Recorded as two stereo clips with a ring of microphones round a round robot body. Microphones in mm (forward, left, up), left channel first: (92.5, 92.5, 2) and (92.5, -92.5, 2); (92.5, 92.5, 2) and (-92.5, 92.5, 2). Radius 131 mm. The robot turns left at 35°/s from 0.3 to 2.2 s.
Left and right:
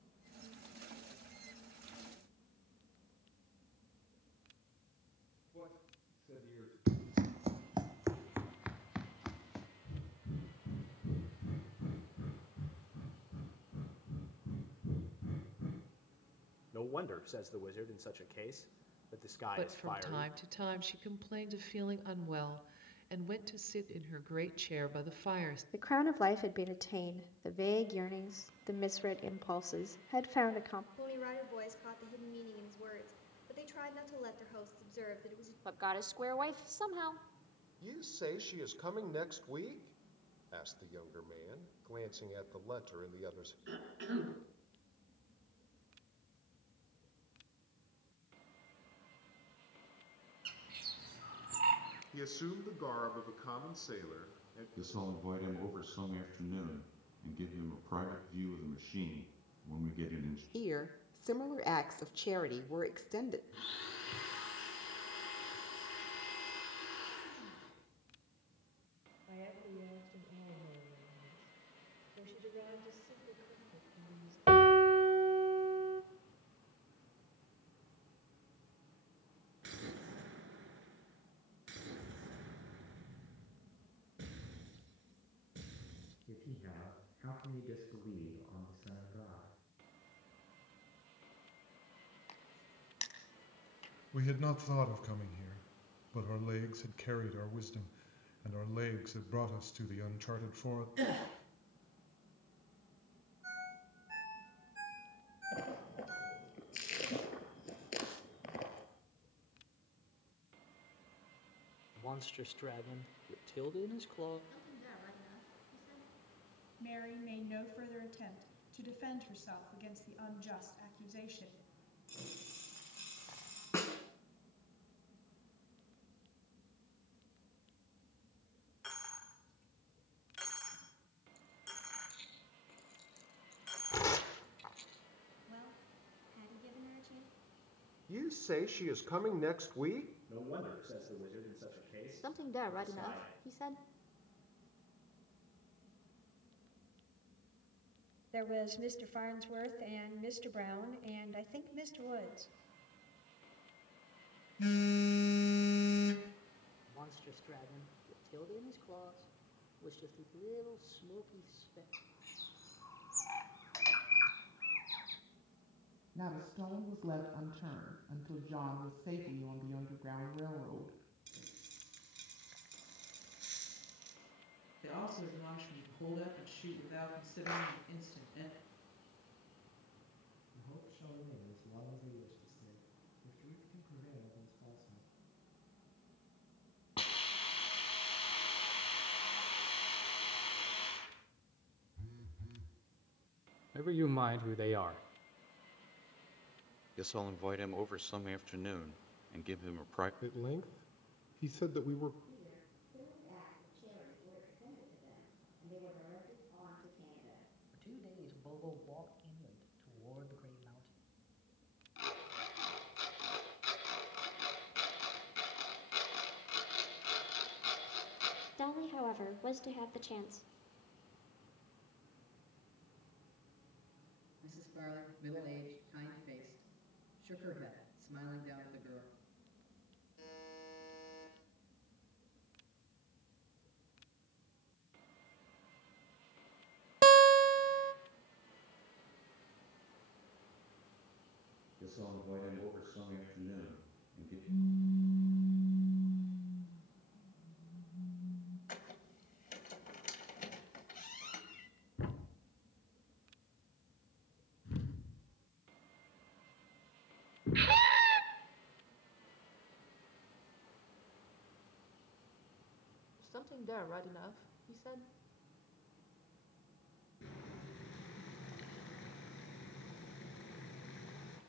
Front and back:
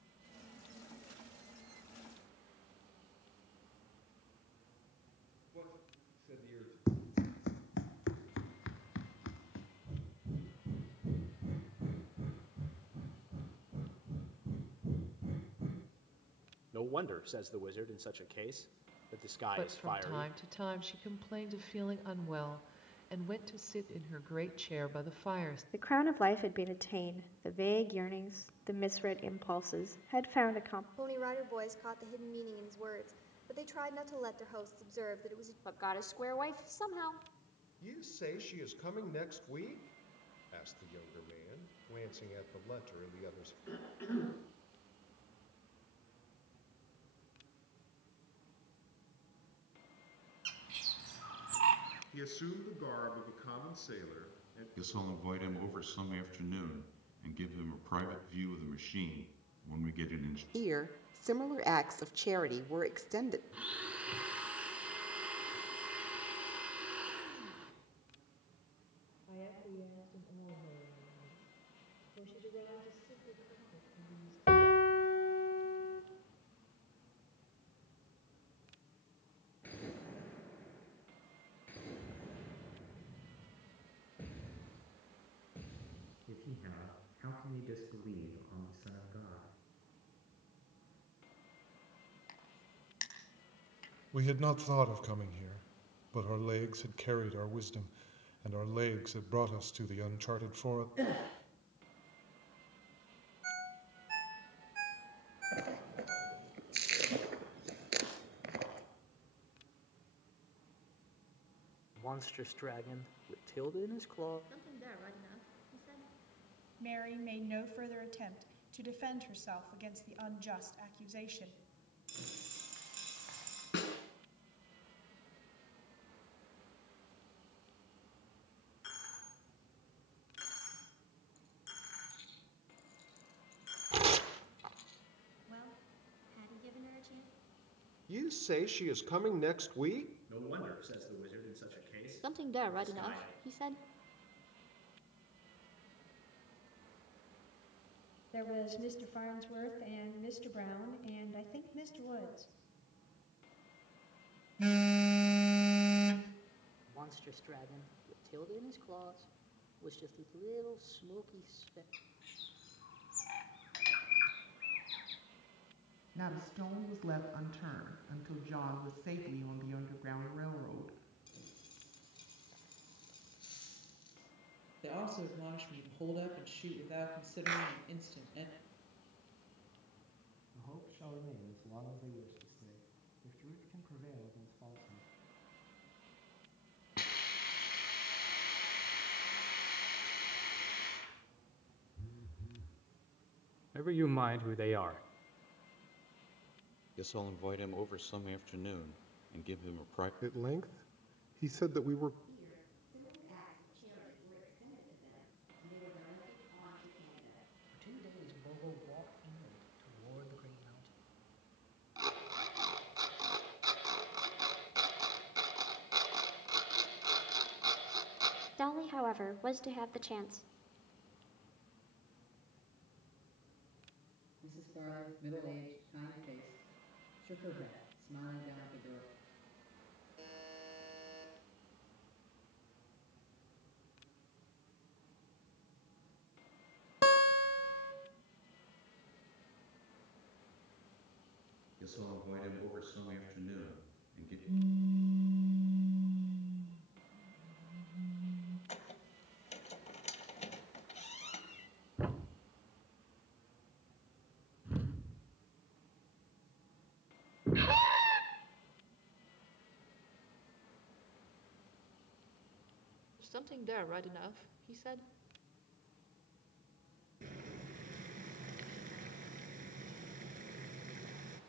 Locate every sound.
5.5 s a man speaking: 155° left, 9 m
6.9 s running footsteps: 75° right, 0.7 m; by 9.7 s straight ahead, 2.5 m
9.8 s breathing: 125° left, 10 m
16.7 s a man speaking: 145° left, 1.1 m
19.6 s a woman speaking: 95° right, 1.0 m
25.7 s a woman speaking: 55° left, 1.0 m
31.0 s a woman speaking: 110° left, 1.4 m
35.6 s a woman speaking: 50° right, 1.1 m
37.8 s a man speaking: 35° right, 2 m
43.7 s a cough: 80° right, 6.5 m
50.5 s a bird: 150° right, 1.0 m
52.1 s a man speaking: 20° left, 5 m
54.8 s a man speaking: 165° right, 3 m
60.5 s a woman speaking: 130° left, 1.1 m
63.5 s a blender: 95° left, 4 m
69.3 s a woman speaking: 65° right, 8 m
74.5 s a piano: 45° right, 1.9 m
79.6 s an explosion: 85° right, 2 m
86.3 s a man speaking: 150° left, 5.5 m
92.3 s a crack: 40° left, 4 m
94.1 s a man speaking: 130° left, 1.4 m
101.0 s a gasp: 100° right, 5.5 m
103.4 s a ringtone: 170° right, 2 m
105.5 s a splash: 155° left, 2.5 m
112.0 s a man speaking: 65° left, 1.0 m
114.5 s a woman speaking: 100° left, 6 m
116.8 s a woman speaking: 145° left, 3 m
122.1 s a dropped coin: 170° left, 7.5 m
123.7 s a snare drum: 15° left, 5 m
128.8 s a dropped coin: 5° left, 5.5 m
133.9 s tearing paper: 155° left, 1.5 m
135.5 s a woman speaking: 140° right, 2.5 m
138.1 s a man speaking: 160° right, 1.2 m
140.3 s a man speaking: 170° right, 7.5 m
142.2 s a woman speaking: 150° left, 1.0 m
148.3 s a woman speaking: 55° right, 3 m
154.6 s a phone buzzing: 95° left, 2.5 m
156.9 s a man speaking: 135° left, 1.4 m
161.9 s a bird: 15° left, 1.0 m
166.2 s a woman speaking: 165° right, 2.5 m
171.3 s a dropped coin: 75° right, 2.5 m
174.8 s a woman speaking: 125° left, 9 m
177.5 s a clap: 170° left, 7.5 m
180.5 s a man speaking: 100° left, 4 m
187.0 s a hiss: 30° left, 4 m
192.0 s a phone buzzing: 60° right, 2 m
193.7 s a man speaking: 115° right, 0.9 m
197.0 s a man speaking: 10° right, 0.8 m
200.2 s a man speaking: 120° left, 0.9 m
202.3 s a woman speaking: 170° right, 10 m
207.7 s a man speaking: straight behind, 3 m
212.0 s an alarm clock: 110° left, 3 m
218.6 s a woman speaking: 100° left, 1.5 m
224.4 s a man speaking: 110° right, 6.5 m
230.2 s a buzzer: 125° left, 7.5 m
237.0 s a guitar: 45° right, 1.1 m
241.8 s a man speaking: 170° right, 8 m
244.5 s a pop: 130° left, 1.0 m
248.7 s a squeak: 50° left, 2 m
252.0 s a thud: 100° left, 0.7 m
257.6 s a scream: 105° right, 1.3 m
263.2 s a woman speaking: 160° left, 1.1 m
267.2 s boiling: 140° left, 3.5 m